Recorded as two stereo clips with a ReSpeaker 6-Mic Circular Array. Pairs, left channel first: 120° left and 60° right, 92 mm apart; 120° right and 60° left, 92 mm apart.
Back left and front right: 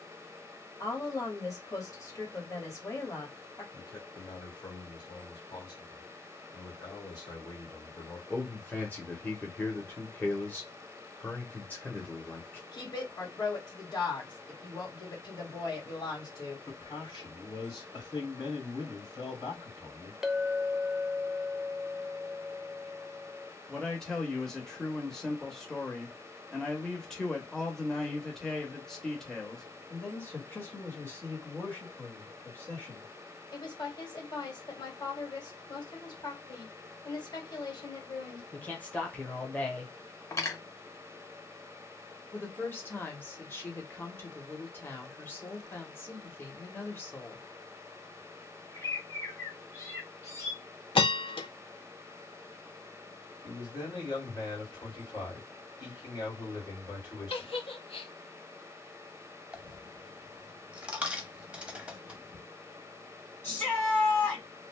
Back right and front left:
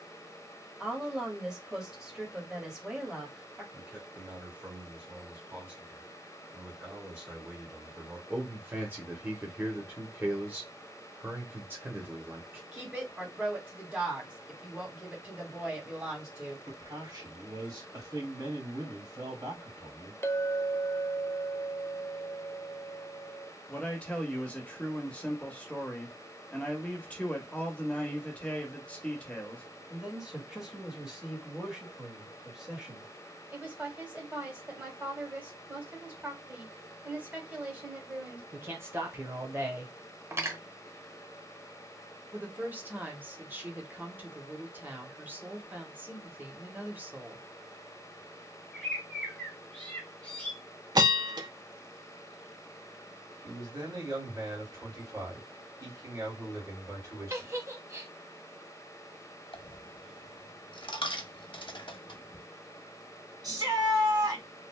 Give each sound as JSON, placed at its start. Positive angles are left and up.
{"t": 0.8, "sound": "a woman speaking", "azimuth_deg": 140, "distance_m": 1.4}
{"t": 3.7, "sound": "a man speaking", "azimuth_deg": 125, "distance_m": 1.6}
{"t": 8.3, "sound": "a man speaking", "azimuth_deg": 85, "distance_m": 0.9}
{"t": 12.7, "sound": "a woman speaking", "azimuth_deg": 125, "distance_m": 1.6}
{"t": 16.7, "sound": "a man speaking", "azimuth_deg": 95, "distance_m": 2.0}
{"t": 20.2, "sound": "a clink", "azimuth_deg": -140, "distance_m": 0.5}
{"t": 23.7, "sound": "a man speaking", "azimuth_deg": -170, "distance_m": 0.9}
{"t": 29.9, "sound": "a man speaking", "azimuth_deg": 135, "distance_m": 1.5}
{"t": 33.5, "sound": "a woman speaking", "azimuth_deg": 130, "distance_m": 1.6}
{"t": 38.5, "sound": "a man speaking", "azimuth_deg": 65, "distance_m": 1.0}
{"t": 40.3, "sound": "cutlery clinking", "azimuth_deg": 95, "distance_m": 0.8}
{"t": 42.3, "sound": "a woman speaking", "azimuth_deg": 100, "distance_m": 0.9}
{"t": 48.7, "sound": "a bird", "azimuth_deg": 165, "distance_m": 1.2}
{"t": 51.0, "sound": "a bell", "azimuth_deg": 100, "distance_m": 0.6}
{"t": 53.4, "sound": "a man speaking", "azimuth_deg": 105, "distance_m": 2.0}
{"t": 57.3, "sound": "a giggle", "azimuth_deg": 120, "distance_m": 0.6}
{"t": 59.5, "sound": "a dropped coin", "azimuth_deg": -135, "distance_m": 0.7}
{"t": 63.4, "sound": "a shout", "azimuth_deg": 65, "distance_m": 2.0}